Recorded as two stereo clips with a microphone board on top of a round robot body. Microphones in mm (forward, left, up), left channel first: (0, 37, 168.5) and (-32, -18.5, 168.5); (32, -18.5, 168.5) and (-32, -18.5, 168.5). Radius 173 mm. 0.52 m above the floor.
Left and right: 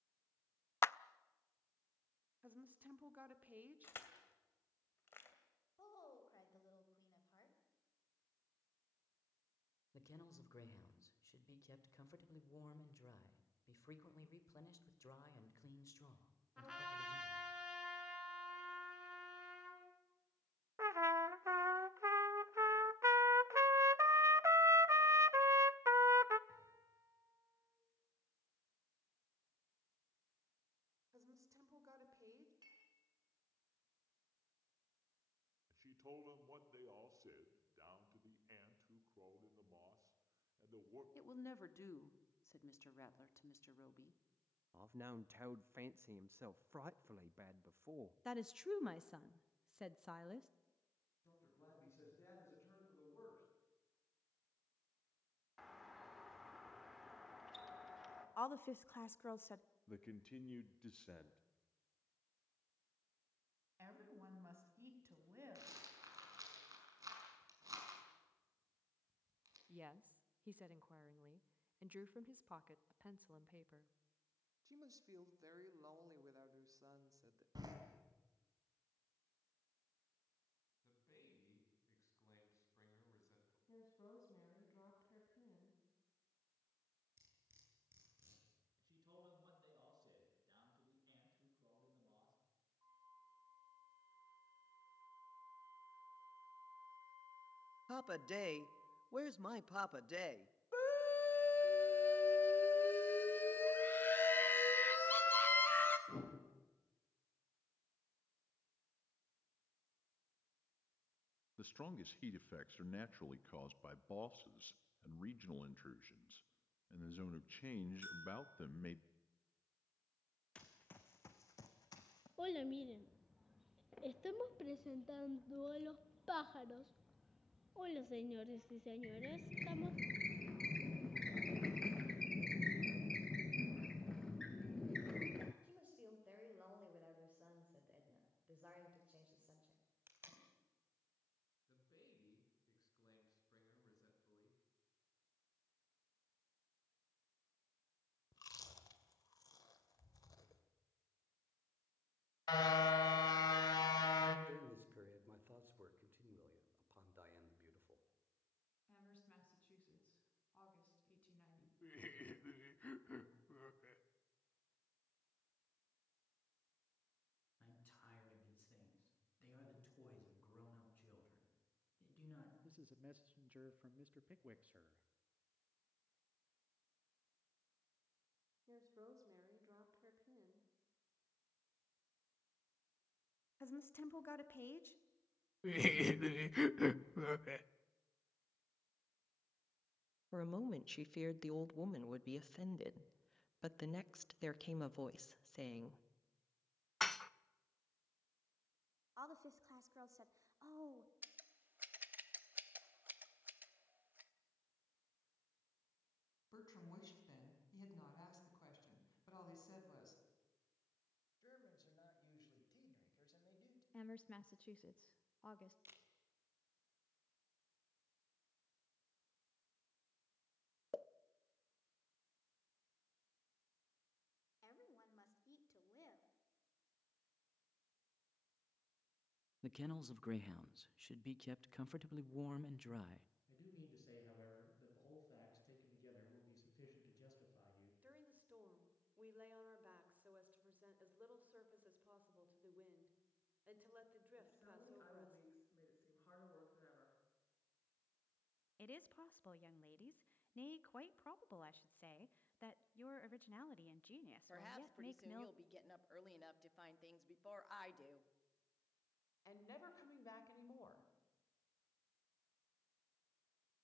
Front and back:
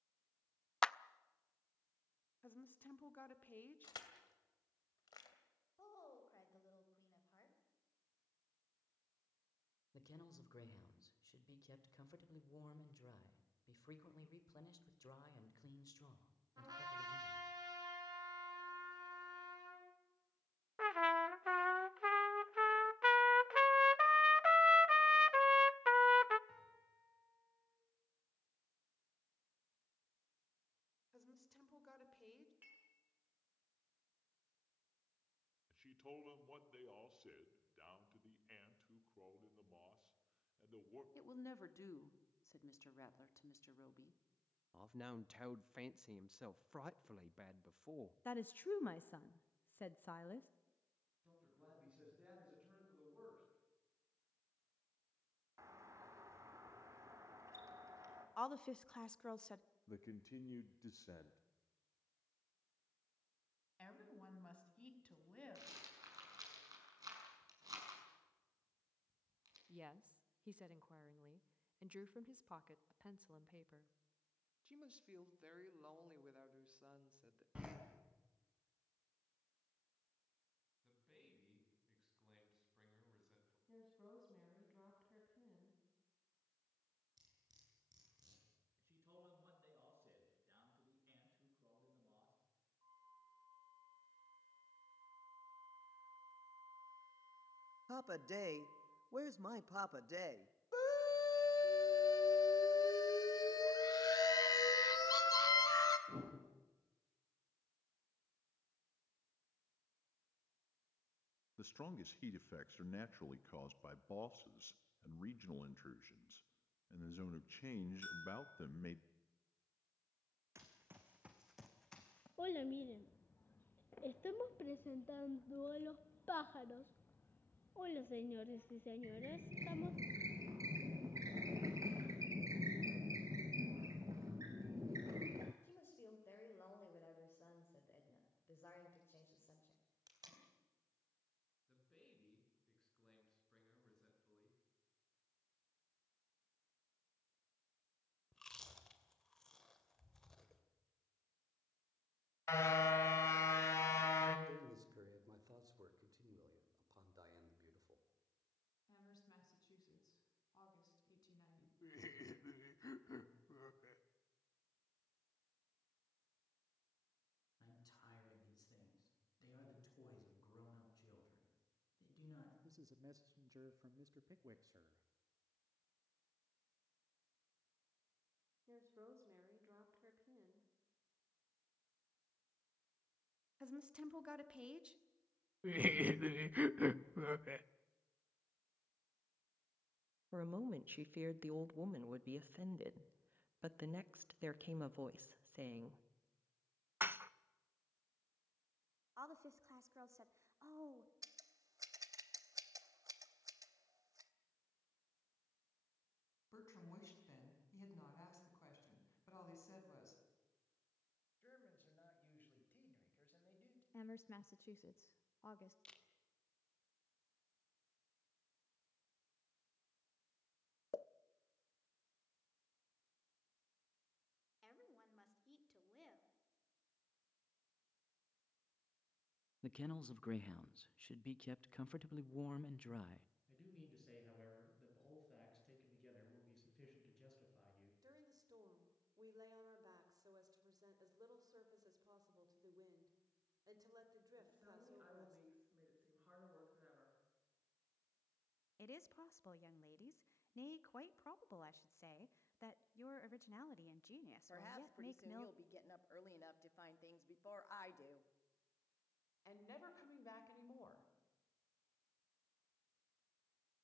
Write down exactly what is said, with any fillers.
Has Miss Temple got a page? Oh, cried the little Queen of Hearts. The kennels of greyhounds should be kept comfortably warm and dry, be frequently replenished with dry and clean straw, and properly ventilated. Has Miss Temple got a page? She told them what they all said, down to the ant who crawled in the moss, and the work. It will never do, said Mister Rattler to Mister Roby. I've known Toad fancy himself frightfully bad before. That is true, my son, said Silas. Doctor Gladby says Dad has a turn for the worst. All the fifth class girls said, the continued descent. Everyone must eat to live. Yes, he said inquiringly, and drew from his pocket a pencil and paper. She must feel very lonely without her son, said the... The baby, exclaimed Springer resentfully. Nurse Rosemary dropped her pen. She told them what they all said, down to the ant who crawled in the moss. Papa Day? Where's my Papa Day? The strongest heat effects are naturally caused by bosses and regional intrusions, and the zone of change about them may... Hola, miren. Estamos presentando a los pájaros. Hola, señores y señoras. Estamos... She must feel very lonely without her son, said Edna, desiring to change the subject. The baby, exclaimed Springer resentfully. During this period, my thoughts were continually upon Diane the Beautiful. Amherst, Massachusetts, August eighteen ninety. I'm tired of these things. They are the toys of grown-up children. They do not... This is a messenger from Mister Pickwick, sir. Nurse Rosemary dropped her pen. Has Miss Temple got a page? For a moment she feared the old woman would be offended, but the next there came a voice saying, all the fifth class girls said, oh. Bertram wished then he had not asked the question, but all he said was, Germans are not usually tea drinkers, and they do. Amherst, Massachusetts, August. Everyone must eat to live. The kennels of greyhounds should be kept comfortably warm and dry. I do mean to say, however, that the whole facts taken together will be sufficient to justify you. During the storm, we lay on our backs so as to present as little surface as possible to the wind, and to let the drift pass over us. Weeks made it seem harder work than ever. It is possible, young ladies, nay, quite probable, I should say, that your originality and genius Perhaps will yet pretty make soon mil- you'll be getting up early enough to find things before I do. And never coming back anymore.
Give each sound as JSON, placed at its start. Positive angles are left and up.
{"t": 0.8, "sound": "a clap", "azimuth_deg": 70, "distance_m": 0.7}
{"t": 2.4, "sound": "a woman speaking", "azimuth_deg": -60, "distance_m": 1.9}
{"t": 3.8, "sound": "crushing", "azimuth_deg": 5, "distance_m": 2.5}
{"t": 5.8, "sound": "a woman speaking", "azimuth_deg": 35, "distance_m": 4.0}
{"t": 9.9, "sound": "a man speaking", "azimuth_deg": 25, "distance_m": 2.5}
{"t": 16.6, "sound": "a trumpet", "azimuth_deg": 160, "distance_m": 6.0}
{"t": 20.8, "sound": "a trumpet", "azimuth_deg": -105, "distance_m": 0.6}
{"t": 26.5, "sound": "a piano", "azimuth_deg": -85, "distance_m": 5.5}
{"t": 31.1, "sound": "a woman speaking", "azimuth_deg": -90, "distance_m": 3.5}
{"t": 32.6, "sound": "dishes clattering", "azimuth_deg": -115, "distance_m": 5.5}
{"t": 35.7, "sound": "a man speaking", "azimuth_deg": -100, "distance_m": 2.5}
{"t": 41.1, "sound": "a woman speaking", "azimuth_deg": 25, "distance_m": 1.7}
{"t": 44.7, "sound": "a man speaking", "azimuth_deg": -105, "distance_m": 0.7}
{"t": 48.2, "sound": "a woman speaking", "azimuth_deg": -45, "distance_m": 0.8}
{"t": 51.2, "sound": "a man speaking", "azimuth_deg": 110, "distance_m": 8.5}
{"t": 55.6, "sound": "a doorbell", "azimuth_deg": 150, "distance_m": 3.0}
{"t": 58.4, "sound": "a woman speaking", "azimuth_deg": 65, "distance_m": 1.1}
{"t": 59.9, "sound": "a man speaking", "azimuth_deg": -15, "distance_m": 1.1}
{"t": 63.8, "sound": "a woman speaking", "azimuth_deg": -70, "distance_m": 4.5}
{"t": 65.5, "sound": "a rattle", "azimuth_deg": -155, "distance_m": 6.5}
{"t": 69.7, "sound": "a woman speaking", "azimuth_deg": -140, "distance_m": 1.0}
{"t": 74.7, "sound": "a woman speaking", "azimuth_deg": -110, "distance_m": 1.9}
{"t": 77.5, "sound": "a door slam", "azimuth_deg": -105, "distance_m": 4.5}
{"t": 80.8, "sound": "a man speaking", "azimuth_deg": 95, "distance_m": 7.0}
{"t": 83.7, "sound": "a woman speaking", "azimuth_deg": 90, "distance_m": 4.5}
{"t": 87.2, "sound": "cutlery clinking", "azimuth_deg": -170, "distance_m": 7.0}
{"t": 88.8, "sound": "a man speaking", "azimuth_deg": -130, "distance_m": 9.5}
{"t": 92.8, "sound": "a flute", "azimuth_deg": -170, "distance_m": 5.5}
{"t": 97.9, "sound": "a man speaking", "azimuth_deg": 165, "distance_m": 0.8}
{"t": 100.7, "sound": "a scream", "azimuth_deg": 0, "distance_m": 2.5}
{"t": 106.1, "sound": "a whoosh", "azimuth_deg": 125, "distance_m": 4.5}
{"t": 111.6, "sound": "a man speaking", "azimuth_deg": 15, "distance_m": 0.8}
{"t": 118.0, "sound": "a bell", "azimuth_deg": -65, "distance_m": 1.3}
{"t": 120.5, "sound": "running footsteps", "azimuth_deg": 130, "distance_m": 2.5}
{"t": 122.4, "sound": "a child speaking", "azimuth_deg": -40, "distance_m": 0.8}
{"t": 129.0, "sound": "a squeak", "azimuth_deg": 140, "distance_m": 0.5}
{"t": 135.6, "sound": "a woman speaking", "azimuth_deg": -50, "distance_m": 3.5}
{"t": 140.1, "sound": "tape being pulled", "azimuth_deg": -175, "distance_m": 4.0}
{"t": 141.7, "sound": "a man speaking", "azimuth_deg": 80, "distance_m": 7.5}
{"t": 148.3, "sound": "chewing", "azimuth_deg": 85, "distance_m": 2.5}
{"t": 152.5, "sound": "a car horn", "azimuth_deg": 45, "distance_m": 2.0}
{"t": 154.5, "sound": "a man speaking", "azimuth_deg": -175, "distance_m": 3.0}
{"t": 158.9, "sound": "a woman speaking", "azimuth_deg": -10, "distance_m": 7.5}
{"t": 161.8, "sound": "laughter", "azimuth_deg": -5, "distance_m": 1.9}
{"t": 167.6, "sound": "a man speaking", "azimuth_deg": -5, "distance_m": 9.0}
{"t": 172.6, "sound": "a man speaking", "azimuth_deg": 175, "distance_m": 1.2}
{"t": 178.7, "sound": "a woman speaking", "azimuth_deg": -140, "distance_m": 2.5}
{"t": 183.6, "sound": "a woman speaking", "azimuth_deg": 110, "distance_m": 1.9}
{"t": 185.6, "sound": "laughter", "azimuth_deg": 160, "distance_m": 0.8}
{"t": 190.3, "sound": "a woman speaking", "azimuth_deg": 145, "distance_m": 1.0}
{"t": 197.0, "sound": "dishes clattering", "azimuth_deg": 145, "distance_m": 0.7}
{"t": 199.2, "sound": "a woman speaking", "azimuth_deg": -145, "distance_m": 1.6}
{"t": 201.2, "sound": "scissors", "azimuth_deg": 180, "distance_m": 1.1}
{"t": 206.5, "sound": "a woman speaking", "azimuth_deg": 45, "distance_m": 6.0}
{"t": 211.4, "sound": "a man speaking", "azimuth_deg": 60, "distance_m": 5.0}
{"t": 213.9, "sound": "a woman speaking", "azimuth_deg": 0, "distance_m": 1.0}
{"t": 215.8, "sound": "a camera shutter", "azimuth_deg": -75, "distance_m": 2.5}
{"t": 220.9, "sound": "a pop", "azimuth_deg": -25, "distance_m": 0.6}
{"t": 224.6, "sound": "a woman speaking", "azimuth_deg": 90, "distance_m": 2.5}
{"t": 229.6, "sound": "a man speaking", "azimuth_deg": -45, "distance_m": 0.7}
{"t": 233.5, "sound": "a man speaking", "azimuth_deg": 85, "distance_m": 9.5}
{"t": 238.0, "sound": "a woman speaking", "azimuth_deg": 175, "distance_m": 3.5}
{"t": 244.4, "sound": "a woman speaking", "azimuth_deg": 115, "distance_m": 9.5}
{"t": 248.8, "sound": "a woman speaking", "azimuth_deg": 10, "distance_m": 1.0}
{"t": 254.5, "sound": "a woman speaking", "azimuth_deg": -30, "distance_m": 1.7}
{"t": 259.4, "sound": "a woman speaking", "azimuth_deg": 30, "distance_m": 3.0}